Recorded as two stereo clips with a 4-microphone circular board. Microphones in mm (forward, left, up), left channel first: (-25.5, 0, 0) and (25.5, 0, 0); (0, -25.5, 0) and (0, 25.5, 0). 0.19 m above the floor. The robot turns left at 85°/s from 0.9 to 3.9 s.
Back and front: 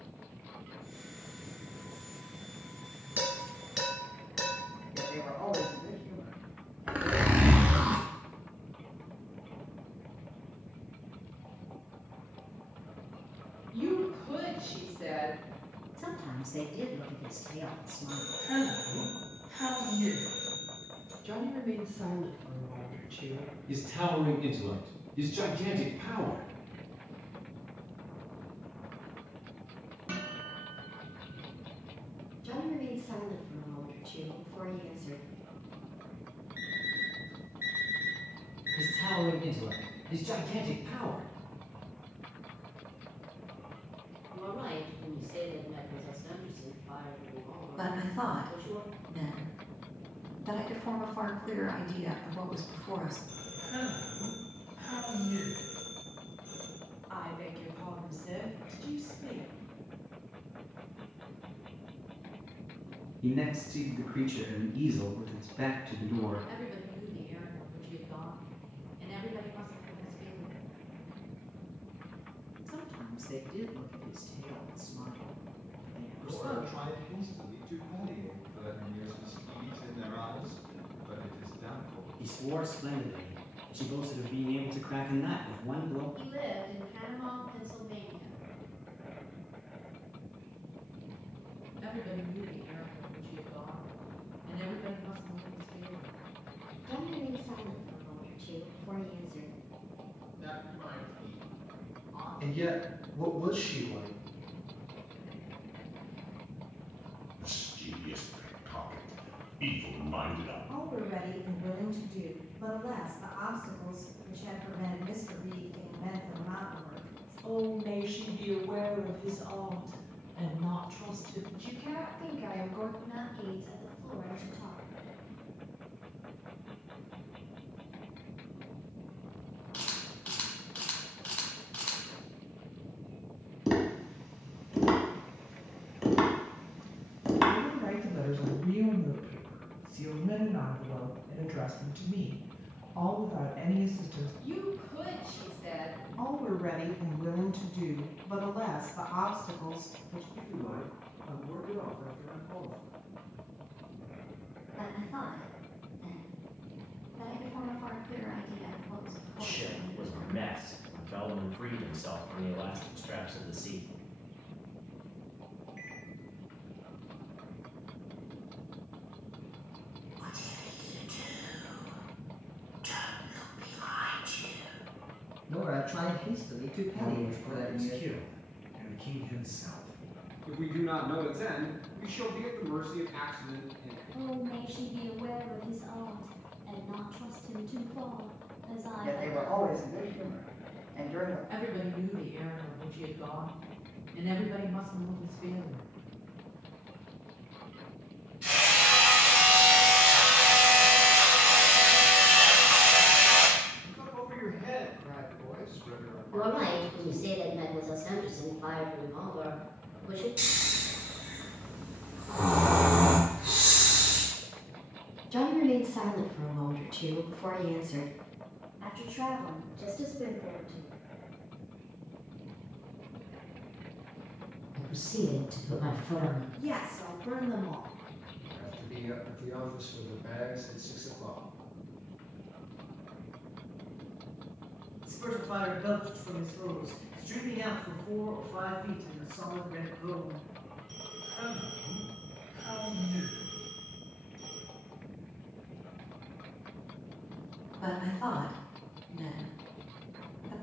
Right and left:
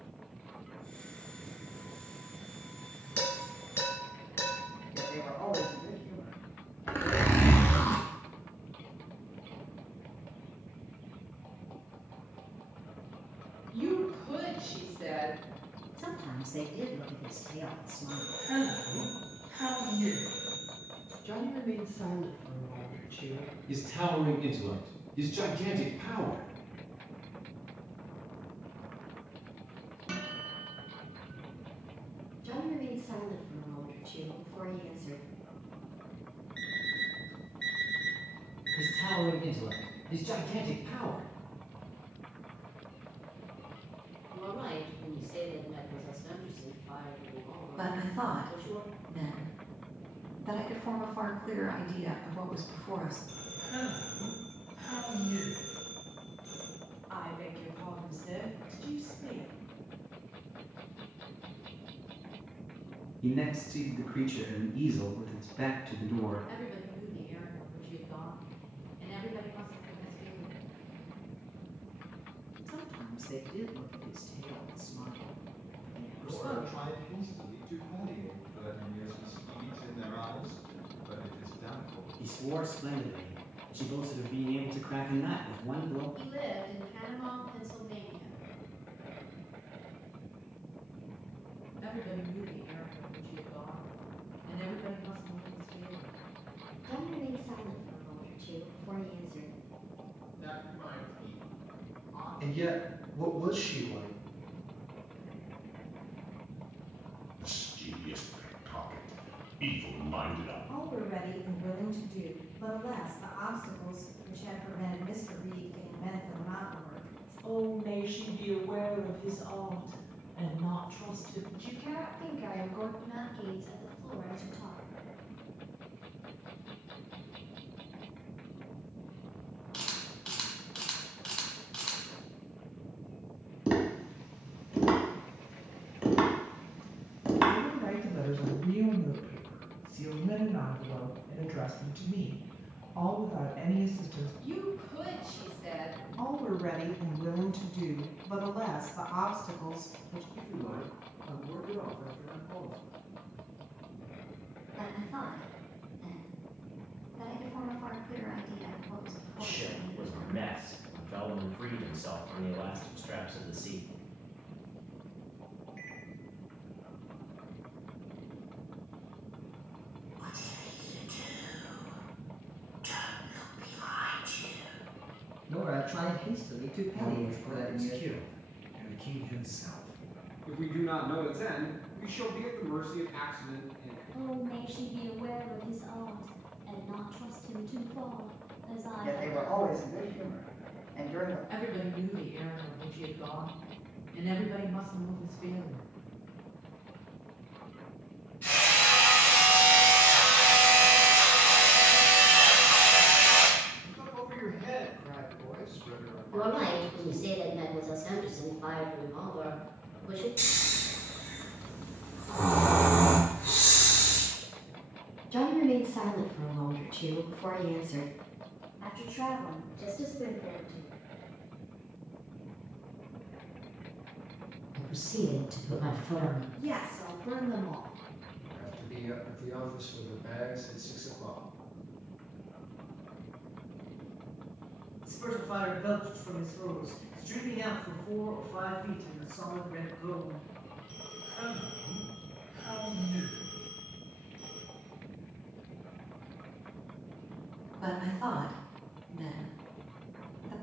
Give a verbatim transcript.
They are always a good humor. You could, she said. Sometimes they did look at his tail and smile. Hello. How are you? Johnny remained silent for a while or two. His towering intellect, his gigantic power. Johnny remained silent for a moment or two before he answered. His towering intellect, his gigantic power. You are right when you say that Mademoiselle Stangerson fired a revolver. But I thought, sure. then, that I could form a far clearer idea of what was before us. Hello. How are you? I beg your pardon, sir. Did you scream? He next seated the creature at an easel with its back to the door. Everybody knew the errand on which he had gone, and everybody must have heard his feeling. Sometimes they did look at his tail and smile, but they never spoke. Laura tried hastily to palliate Vladimir's misdeeds in their eyes, but it is doubtful. He swore splendidly, and she boasted of being able to crack a nut with one blow. He lived in Panama, Pennsylvania. Everybody knew the errand on which he had gone, and everybody must know his feeling. Johnny remained silent for a moment or two before he answered. That reminds me. Auntie. And yet, what was she like? Mischievous pickpocket. Evil-minded. All were ready and willing to do, but alas, the obstacles which had prevented Mister Reed getting men for the mountain work. Oh, may she be aware of his art and not trust him. But you cannot think I am going to not gaze at the floor as you talk. They would write the letters on real notepaper, sealed them in an envelope, and address them to me, all without any assistance. You could, she said. All were ready and willing to do, but alas, the obstacles which... If you like, I'll work it off after I'm qualified. But I thought, then, that I could form a far clearer idea of what was before us. The ship was a mess when Feldman freed himself from the elastic straps of the seat. Whatever you do, don't look behind you. Nora tried hastily to palliate Vladimir's killed, and the king himself. If we do not know its end, we shall be at the mercy of accident and... Oh, may she be aware of his art, and not trust him too far, as I... Yet they were always in good humor, and during the... Everybody knew the errand on which he had gone, and everybody must know his feeling. Look up over your head, cried the boy, spreading their arms. You are right when you say that Mademoiselle Stangerson fired a revolver. Was she? Johnny remained silent for a moment or two before he answered. After traveling just as been forward to I proceeded to put my foot on the... Yes, I'll burn them all. You have to be at the office with the bags at six o'clock. Spurt of fire belched from his hose, streaming out for four or five feet in a solid red cone. Hello. How are you? But I thought, then,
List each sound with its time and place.
3.2 s dishes clattering: 25° right, 1.3 m; by 5.7 s 85° right, 1.3 m
4.9 s a man speaking: 70° right, 1.3 m
6.9 s a zipper: 60° right, 0.5 m
13.7 s a woman speaking: 50° left, 1.5 m
16.0 s a woman speaking: 90° left, 1.3 m
18.1 s a man speaking: 95° left, 1.4 m
21.2 s a woman speaking: 65° right, 1.8 m
23.7 s a man speaking: 15° left, 1.2 m
30.1 s a guitar: 20° left, 0.9 m
32.4 s a woman speaking: 100° left, 1.8 m
36.6 s an alarm clock: 20° right, 0.9 m
38.8 s a man speaking: 70° right, 1.3 m
44.3 s a woman speaking: 20° left, 2.0 m
47.8 s a woman speaking: 100° left, 1.1 m
53.3 s a man speaking: straight ahead, 2 m
57.1 s a woman speaking: 105° left, 1.2 m
63.2 s a man speaking: 30° right, 1.0 m
66.5 s a woman speaking: 75° right, 1.2 m
72.7 s a woman speaking: 40° right, 1.1 m
76.2 s a man speaking: 45° right, 1.8 m
82.2 s a man speaking: 60° left, 1.6 m
86.2 s a woman speaking: 20° right, 1.7 m
91.8 s a woman speaking: 65° right, 2 m
96.9 s a woman speaking: 85° left, 1.7 m
100.4 s a woman speaking: 55° right, 2 m
102.4 s a man speaking: straight behind, 1.0 m
107.4 s a man speaking: 20° left, 1.9 m
110.7 s a woman speaking: 50° right, 1.9 m
117.4 s a woman speaking: 85° right, 1.4 m
121.5 s a woman speaking: 55° left, 1.3 m
123.0 s a woman speaking: 170° right, 1.2 m
129.7 s a camera shutter: 155° right, 1.0 m
133.7 s tapping: 75° left, 0.8 m
137.5 s a woman speaking: 45° left, 2 m
144.4 s a woman speaking: 150° left, 1.9 m
146.2 s a woman speaking: 150° right, 1.1 m
150.3 s a man speaking: 150° left, 1.5 m
154.8 s a woman speaking: 150° left, 1.7 m
159.3 s a man speaking: 95° left, 1.1 m
165.8 s a microwave: 75° right, 0.8 m
170.2 s whispering: 60° left, 1.8 m
175.5 s a man speaking: 120° left, 1.8 m
176.9 s a man speaking: 160° right, 1.7 m
180.5 s a man speaking: 50° right, 1.5 m
184.1 s a woman speaking: 30° left, 1.0 m
189.0 s a man speaking: 25° right, 1.2 m
191.5 s a woman speaking: 25° left, 1.7 m
198.4 s hammering: 50° right, 2 m
203.8 s a man speaking: straight behind, 1.2 m
206.3 s a woman speaking: 20° left, 2 m
210.4 s snoring: 55° right, 1.3 m
215.3 s a woman speaking: 100° right, 1.1 m
218.8 s a woman speaking: 45° right, 1.9 m
224.8 s a woman speaking: 155° left, 1.2 m
226.6 s a woman speaking: 85° left, 2 m
228.4 s a man speaking: straight ahead, 1.6 m
235.1 s a man speaking: 35° right, 1.9 m
240.9 s a man speaking: 105° left, 1.4 m
247.8 s a woman speaking: 150° left, 1.1 m